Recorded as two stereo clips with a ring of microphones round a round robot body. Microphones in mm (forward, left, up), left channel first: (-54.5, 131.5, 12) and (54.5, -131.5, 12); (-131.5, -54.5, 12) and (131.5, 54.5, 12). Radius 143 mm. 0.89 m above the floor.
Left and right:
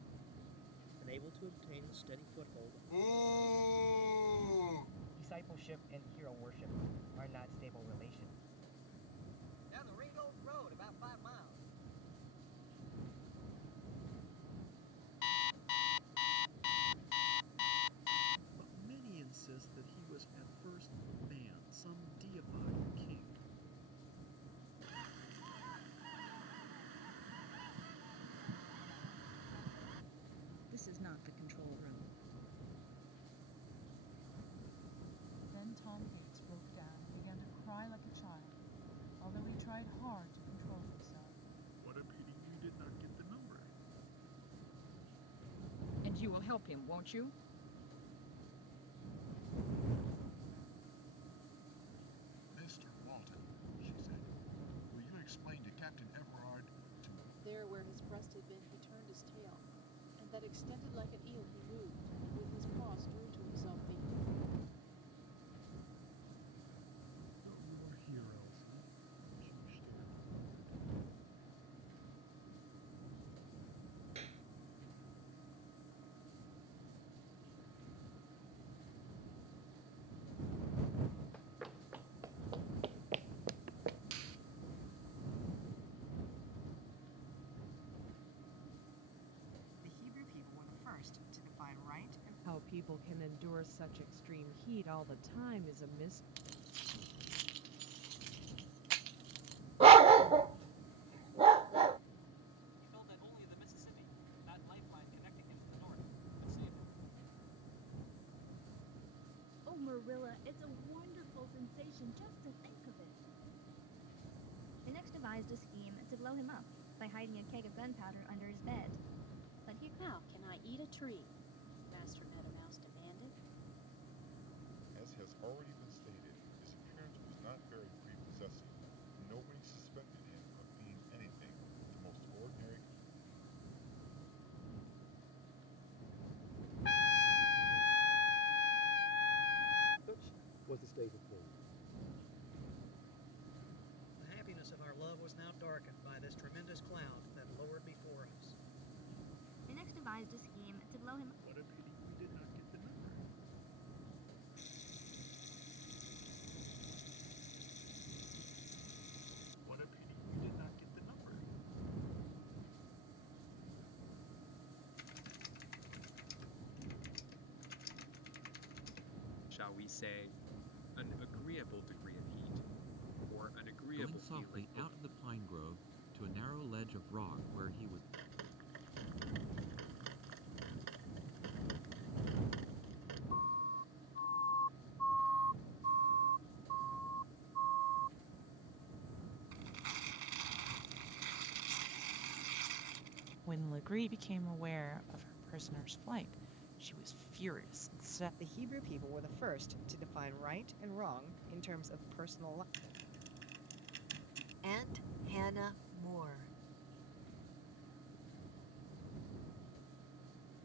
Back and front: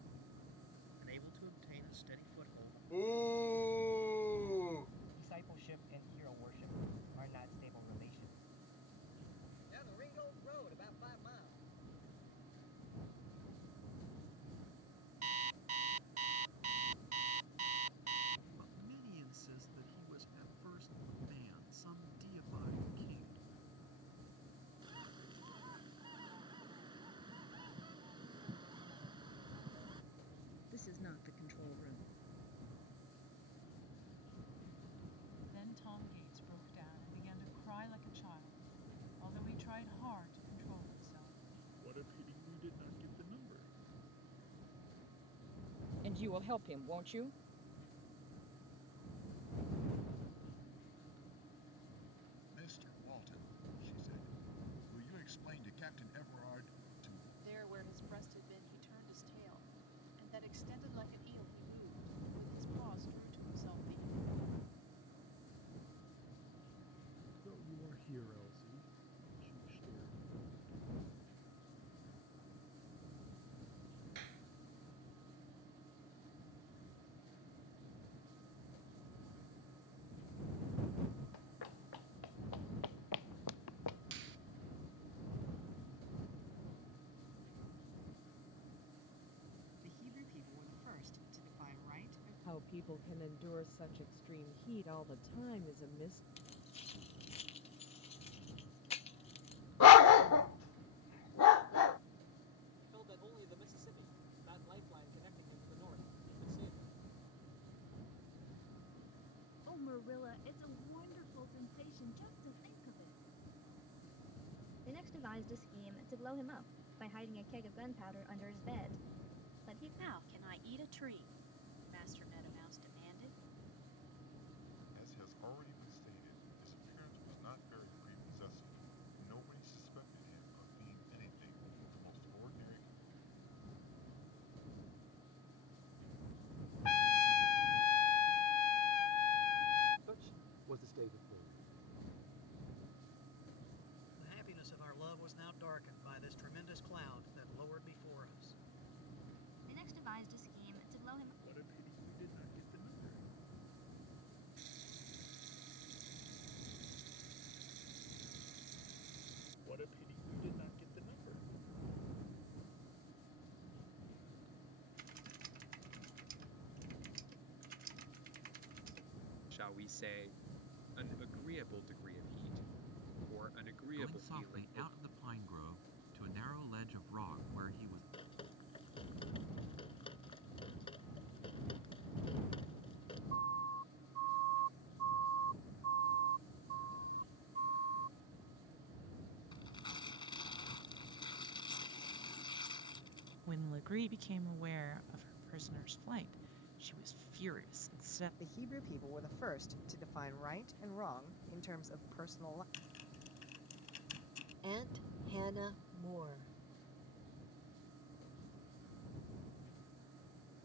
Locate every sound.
1.0 s a man speaking: 5° left
2.9 s a shout: 120° left
5.2 s a man speaking: 155° right
9.7 s a man speaking: 100° right
15.2 s an alarm clock: 90° left
18.6 s a man speaking: 5° right
24.8 s a bird: 55° right
30.7 s a woman speaking: 105° right
35.5 s a woman speaking: 170° right
41.8 s a man speaking: 45° right
46.0 s a woman speaking: 85° left
52.5 s a man speaking: 155° left
57.4 s a woman speaking: 5° left
67.4 s a man speaking: 70° right
74.2 s a clap: straight ahead
81.3 s running footsteps: 160° right; by 84.0 s 125° right
84.1 s a finger snap: 30° right
89.8 s a man speaking: 45° right
92.5 s a woman speaking: 85° right
96.4 s keys jangling: 85° right
99.8 s a dog barking: 135° right
102.8 s a man speaking: 100° left
109.7 s a woman speaking: 120° right
114.8 s a woman speaking: 65° right
120.0 s a woman speaking: 35° left
125.0 s a man speaking: 130° right
136.8 s a trumpet: 165° left
140.1 s a man speaking: 55° left
144.2 s a man speaking: 165° left
149.7 s a woman speaking: 15° left
151.4 s a man speaking: 110° right
154.6 s a running tap: 45° left
159.7 s a man speaking: 135° left
164.9 s typing on a keyboard: 70° left
169.5 s a man speaking: 70° left
174.0 s a man speaking: 5° left
178.1 s dripping: 85° right
183.3 s a siren: 65° left; by 188.2 s 50° right
189.5 s tearing paper: 85° right
193.5 s a woman speaking: 20° left
198.4 s a man speaking: 95° right
202.7 s typing on a keyboard: 120° right
204.6 s a woman speaking: 50° right